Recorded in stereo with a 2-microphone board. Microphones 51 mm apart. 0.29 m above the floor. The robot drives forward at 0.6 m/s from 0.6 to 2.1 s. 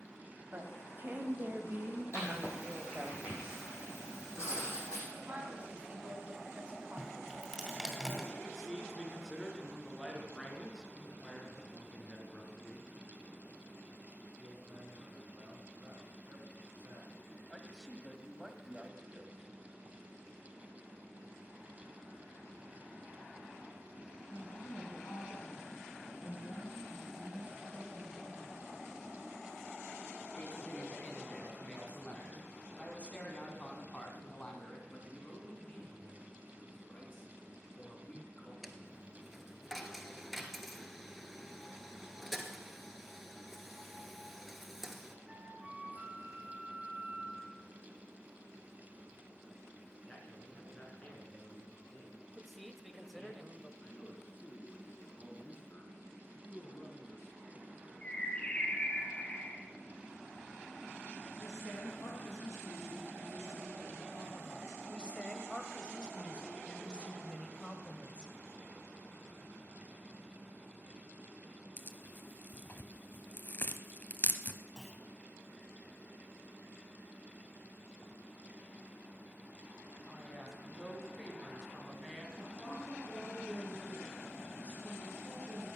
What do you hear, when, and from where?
0.5 s a woman speaking: 40° right (ahead or behind), 1.6 m
2.1 s writing: 65° left (ahead or behind), 4 m
5.1 s a woman speaking: 25° right (ahead or behind), 2.5 m
7.0 s dripping: 10° right (ahead or behind), 2 m
8.4 s a man speaking: 5° left (ahead or behind), 3.5 m
14.4 s a man speaking: 35° right (ahead or behind), 2.5 m
17.5 s a man speaking: 10° right (ahead or behind), 1.7 m
24.3 s a woman speaking: 40° left (ahead or behind), 2.5 m
30.4 s a man speaking: 25° left (ahead or behind), 2.5 m
34.9 s a man speaking: 35° left (ahead or behind), 4 m
38.6 s a dropped coin: 5° right (ahead or behind), 1.0 m
45.2 s a flute: 25° right (ahead or behind), 0.8 m
50.1 s a man speaking: 30° left (ahead or behind), 3.5 m
52.3 s a man speaking: centre (ahead or behind), 0.9 m
53.8 s a man speaking: 45° left (ahead or behind), 3 m
58.0 s a bird: 25° left (ahead or behind), 2.5 m
61.4 s a woman speaking: 75° left (ahead or behind), 4.5 m
64.9 s a woman speaking: 15° left (ahead or behind), 1.3 m
71.8 s tearing paper: 40° left (ahead or behind), 0.7 m
74.8 s a clunk: 5° left (ahead or behind), 1.4 m
80.1 s a woman speaking: 5° left (ahead or behind), 2.5 m
82.4 s a woman speaking: 25° left (ahead or behind), 4.5 m